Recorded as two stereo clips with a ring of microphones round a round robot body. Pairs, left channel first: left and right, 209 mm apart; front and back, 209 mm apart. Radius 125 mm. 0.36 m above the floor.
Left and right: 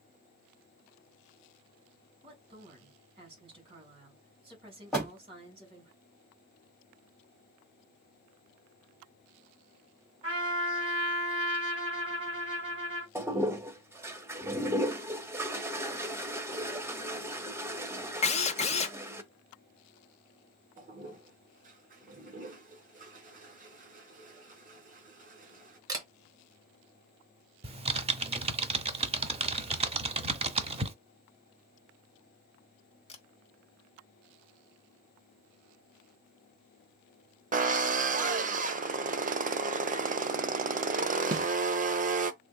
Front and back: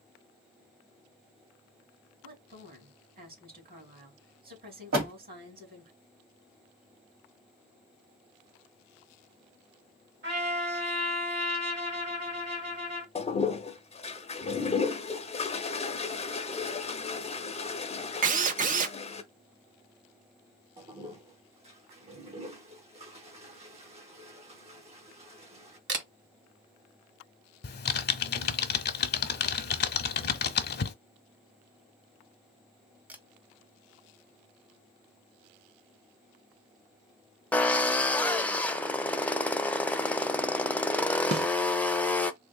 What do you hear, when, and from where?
2.2 s a woman speaking: 150° right, 2.5 m
4.9 s a door slam: 175° left, 1.7 m
10.2 s a trumpet: 155° right, 2.5 m
13.2 s a toilet flushing: 25° right, 0.8 m
18.2 s a drill: 140° left, 0.6 m
20.8 s a toilet flushing: 130° right, 1.3 m
25.9 s a camera shutter: 160° right, 1.1 m
27.6 s typing on a keyboard: 30° right, 0.7 m
33.1 s a camera shutter: 105° left, 0.9 m
37.5 s a drill: 80° right, 0.6 m
41.3 s a snare drum: 145° right, 2.0 m